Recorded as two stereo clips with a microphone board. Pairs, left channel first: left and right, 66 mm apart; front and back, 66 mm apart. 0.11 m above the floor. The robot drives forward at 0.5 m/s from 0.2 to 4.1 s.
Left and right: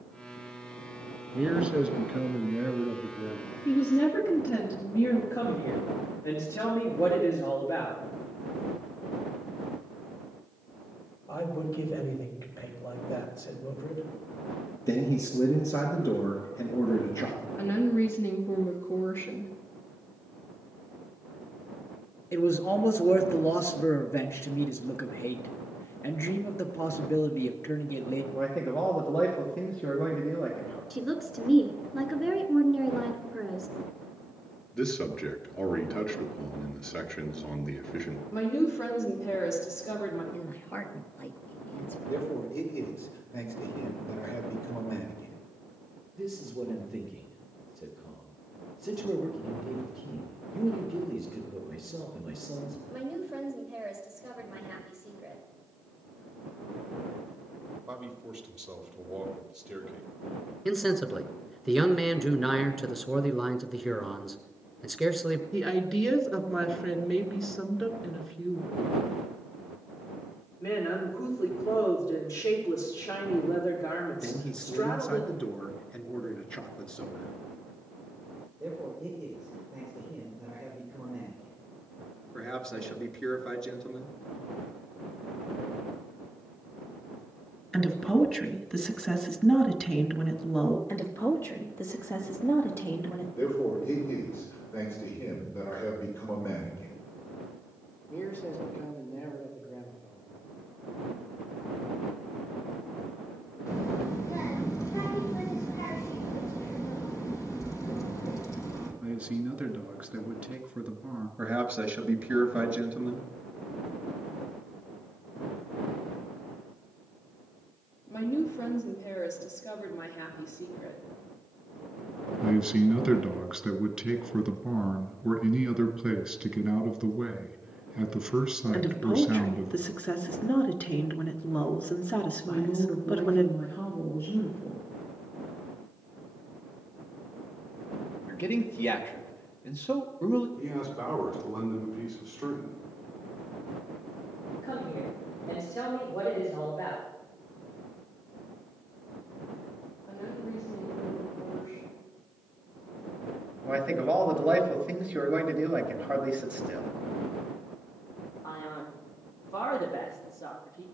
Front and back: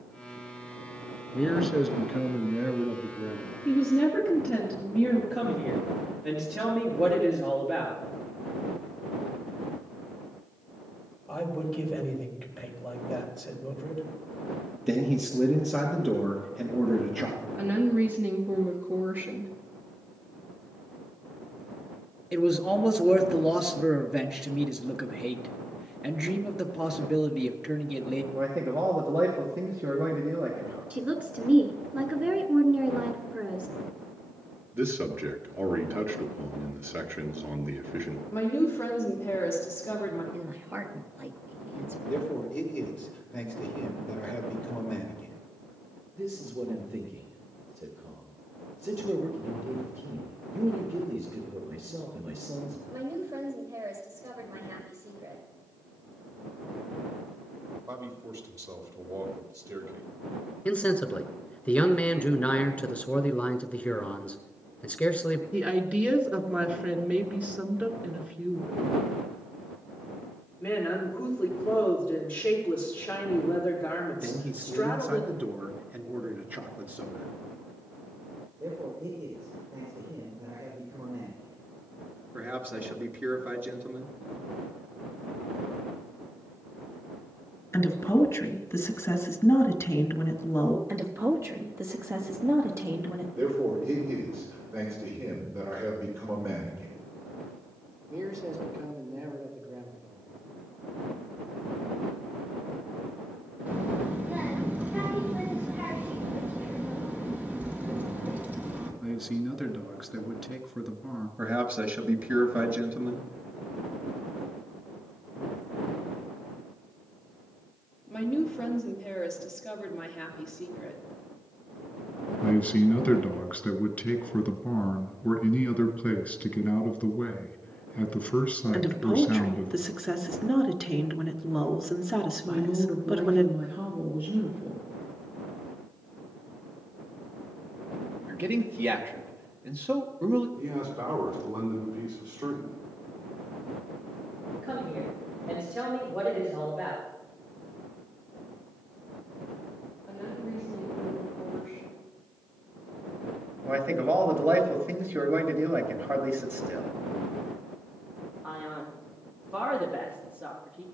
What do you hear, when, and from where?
1.3 s a man speaking: 55° right, 1.1 m; by 3.5 s 160° right, 1.4 m
3.6 s a woman speaking: 65° left, 2.5 m; by 5.2 s 70° left, 2.5 m
5.3 s a woman speaking: 100° left, 3 m
11.3 s a man speaking: 85° left, 4 m
14.9 s a man speaking: 95° left, 2.5 m
17.6 s a woman speaking: 125° left, 1.7 m
22.3 s a man speaking: 100° left, 1.4 m
28.3 s a man speaking: 155° left, 2.5 m
30.9 s a woman speaking: 175° right, 1.2 m
34.7 s a man speaking: 165° left, 1.8 m
38.3 s a woman speaking: 55° left, 4.5 m
40.3 s a woman speaking: 140° left, 1.7 m
42.1 s a man speaking: 70° left, 4 m
46.2 s a man speaking: 170° right, 2 m
52.9 s a woman speaking: 170° right, 7 m
57.9 s a man speaking: 165° right, 3 m
60.6 s a man speaking: 5° left, 1.1 m
65.5 s a woman speaking: 170° left, 1.5 m
70.6 s a woman speaking: 70° left, 6.5 m
74.2 s a man speaking: 150° left, 1.4 m
78.6 s a man speaking: 175° right, 5.5 m
82.3 s a man speaking: 160° left, 1.8 m
87.7 s a woman speaking: 15° left, 2.0 m
90.9 s a woman speaking: 140° left, 3 m
93.4 s a man speaking: 140° left, 6.5 m
98.1 s a man speaking: 150° left, 5 m
103.7 s a child speaking: 120° left, 3 m
109.0 s a man speaking: 105° right, 1.7 m
111.4 s a man speaking: 145° right, 1.9 m
118.1 s a woman speaking: 80° left, 2.5 m
122.4 s a man speaking: 25° right, 1.4 m
128.7 s a woman speaking: 100° left, 1.4 m
132.4 s a woman speaking: 130° left, 2.5 m
138.3 s a man speaking: 135° left, 2 m
140.6 s a man speaking: 175° left, 5 m
144.6 s a woman speaking: 105° left, 5.5 m
150.0 s a woman speaking: 90° left, 6 m
153.7 s a man speaking: 150° right, 2.5 m
158.4 s a man speaking: 115° left, 4 m